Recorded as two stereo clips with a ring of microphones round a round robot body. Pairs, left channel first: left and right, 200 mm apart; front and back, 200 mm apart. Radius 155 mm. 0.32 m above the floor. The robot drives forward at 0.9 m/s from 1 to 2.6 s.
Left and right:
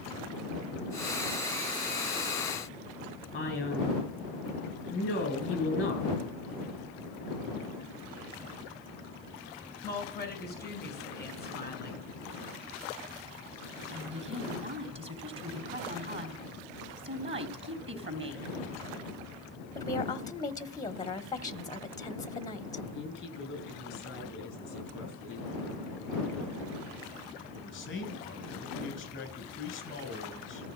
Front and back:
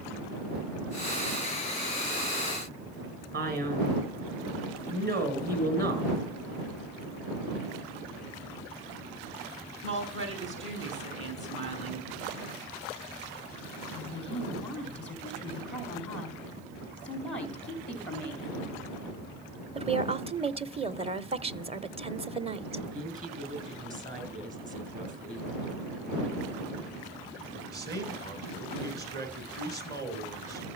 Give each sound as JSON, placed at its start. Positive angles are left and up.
{"t": 3.3, "sound": "a man speaking", "azimuth_deg": 140, "distance_m": 5.5}
{"t": 9.8, "sound": "a woman speaking", "azimuth_deg": 170, "distance_m": 5.0}
{"t": 13.9, "sound": "a woman speaking", "azimuth_deg": -85, "distance_m": 3.0}
{"t": 19.8, "sound": "a woman speaking", "azimuth_deg": 145, "distance_m": 1.1}
{"t": 22.9, "sound": "a woman speaking", "azimuth_deg": 130, "distance_m": 6.0}
{"t": 27.5, "sound": "a man speaking", "azimuth_deg": 145, "distance_m": 4.5}